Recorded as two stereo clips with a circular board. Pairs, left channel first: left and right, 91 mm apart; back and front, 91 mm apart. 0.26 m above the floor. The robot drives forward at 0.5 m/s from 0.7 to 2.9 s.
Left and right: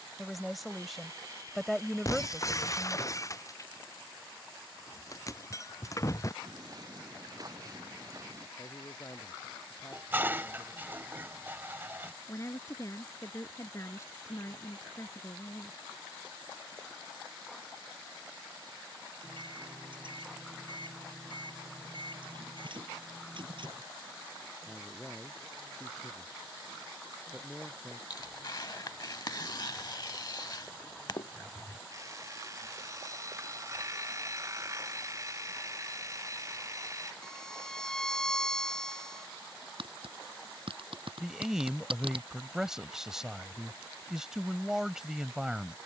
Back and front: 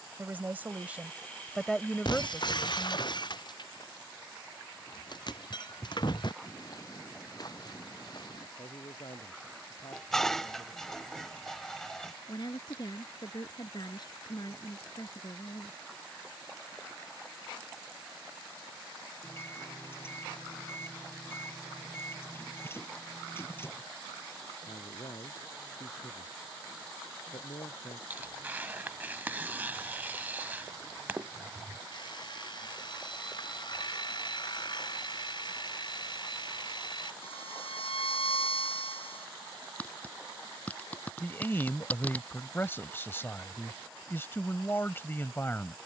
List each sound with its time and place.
0.2 s a woman speaking: 5° right; by 3.0 s straight behind
2.0 s breaking glass: 145° left
6.4 s footsteps: 135° right; by 8.5 s 145° right
8.6 s a man speaking: 145° left
9.9 s dishes clattering: 100° right
12.3 s a woman speaking: 145° left
19.2 s a microwave: 115° right
24.7 s a man speaking: straight behind
28.1 s tearing paper: 65° left
31.9 s an alarm clock: 145° right
37.2 s a violin: 175° left
39.8 s tapping: 105° right
41.2 s a man speaking: 165° right